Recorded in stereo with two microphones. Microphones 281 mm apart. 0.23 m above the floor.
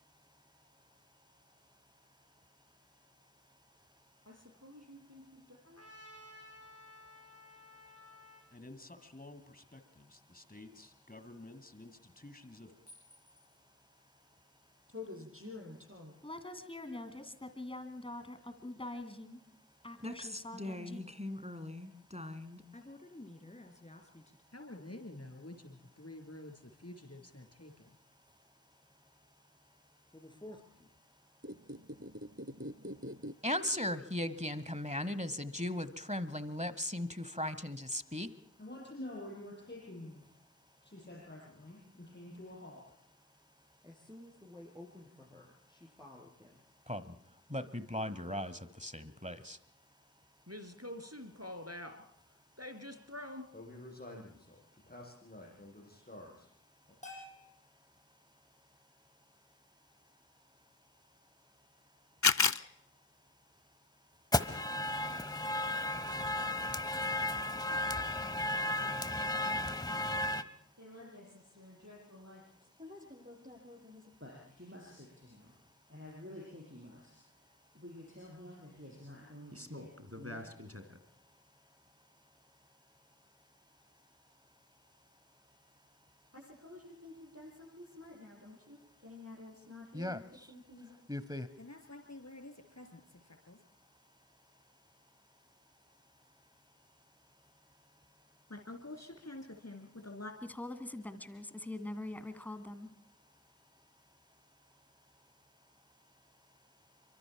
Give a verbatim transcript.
I suppose you think he's different? And in such long perspectives, the states, governments, and institutions of Toga's jeering tone. Let us here notice that the young daughter of Udaiji, after Next she saw day Genji, he came early, dined. I've ordered a meter as you asked me to. How were they to know which of the three roads the fugitives had taken? For the fourth. Answer, he again commanded, as the Jew with trembling lips seemed too frightened to speak. I want to know where you are taking me, she said presently, and came to a halt. As soon as the way opened for her, she followed him. Pardon, let me blind your eyes at the same place. Missus Kosu called out. They've just thrown. Toby resigned himself to pass the night under the stars. But he must speak to him, and I really think he must. Will you tell him that he is not going to... He smoked with a vast contentment. I suppose you think you've done something smart now, don't you? Getting that old snot... Yes. If they... And that's likely where it is at present, said Freckles. My uncle shook hands with him with a lot... He told of his adventures as he had never yet recalled them.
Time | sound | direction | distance
4.2 | a woman speaking | 60° right (ahead or behind) | 6.5 m
5.7 | a trumpet | 55° right (ahead or behind) | 4.5 m
8.5 | a man speaking | 35° left (ahead or behind) | 2 m
12.9 | a clink | 50° left (ahead or behind) | 9.5 m
14.9 | a woman speaking | 50° right (ahead or behind) | 7.5 m
16.2 | a woman speaking | 20° left (ahead or behind) | 2.5 m
20.0 | a woman speaking | 25° right (ahead or behind) | 2 m
22.7 | a woman speaking | 25° left (ahead or behind) | 2.5 m
24.5 | a woman speaking | 60° left (ahead or behind) | 4.5 m
30.1 | a man speaking | 15° left (ahead or behind) | 4.5 m
31.4 | a squeak | 50° right (ahead or behind) | 0.8 m
33.4 | a woman speaking | 25° right (ahead or behind) | 1.0 m
38.6 | a woman speaking | 40° left (ahead or behind) | 8.5 m
43.8 | a woman speaking | 10° right (ahead or behind) | 5 m
46.9 | a man speaking | 25° right (ahead or behind) | 1.1 m
50.5 | a woman speaking | 60° right (ahead or behind) | 3.5 m
53.5 | a man speaking | 35° left (ahead or behind) | 9.5 m
57.0 | a bell | 25° left (ahead or behind) | 8 m
62.2 | a camera shutter | 85° left | 0.5 m
64.3 | an alarm | 15° left (ahead or behind) | 1.1 m
70.8 | a woman speaking | 70° right (ahead or behind) | 8.5 m
72.8 | a woman speaking | 30° right (ahead or behind) | 8 m
74.2 | a man speaking | 45° right (ahead or behind) | 6.5 m
79.5 | a man speaking | 55° right (ahead or behind) | 2.5 m
86.3 | a woman speaking | 55° right (ahead or behind) | 8.5 m
89.9 | a man speaking | 15° right (ahead or behind) | 1.0 m
91.6 | a woman speaking | 70° left (ahead or behind) | 4 m
98.5 | a woman speaking | 65° left (ahead or behind) | 3 m
100.4 | a woman speaking | 5° left (ahead or behind) | 2 m